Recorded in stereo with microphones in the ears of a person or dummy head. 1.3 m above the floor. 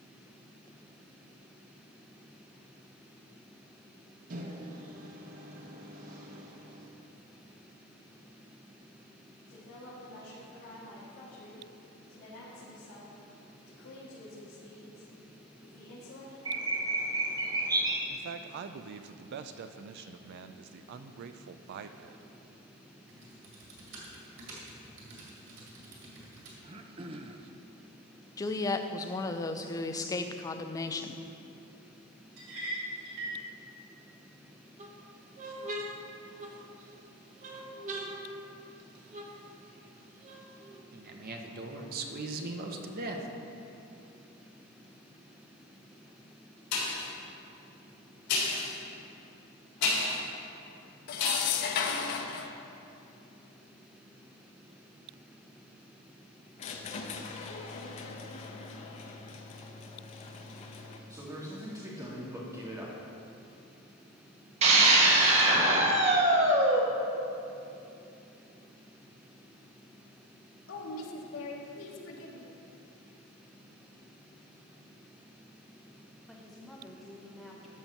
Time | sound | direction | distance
4.3 | a microwave | 45° right (ahead or behind) | 1.1 m
9.5 | a woman speaking | 55° left (ahead or behind) | 2 m
16.4 | a bird | 25° right (ahead or behind) | 0.8 m
18.1 | a man speaking | 65° right (ahead or behind) | 0.5 m
23.1 | typing on a keyboard | 65° right (ahead or behind) | 2.5 m
26.6 | throat clearing | 30° right (ahead or behind) | 0.6 m
28.4 | a woman speaking | 20° left (ahead or behind) | 0.5 m
32.4 | a clink | 75° right (ahead or behind) | 2 m
34.8 | a squeak | 45° right (ahead or behind) | 1.0 m
40.9 | a man speaking | 50° right (ahead or behind) | 1.1 m
46.7 | a pop | 75° left (ahead or behind) | 3.5 m
51.1 | dishes clattering | 45° left (ahead or behind) | 0.7 m
56.6 | a squeak | 35° left (ahead or behind) | 0.7 m
61.1 | a man speaking | 20° right (ahead or behind) | 2.0 m
64.6 | a scream | 35° right (ahead or behind) | 1.9 m
70.7 | a woman speaking | 80° left | 1.6 m
76.3 | a woman speaking | centre (ahead or behind) | 1.3 m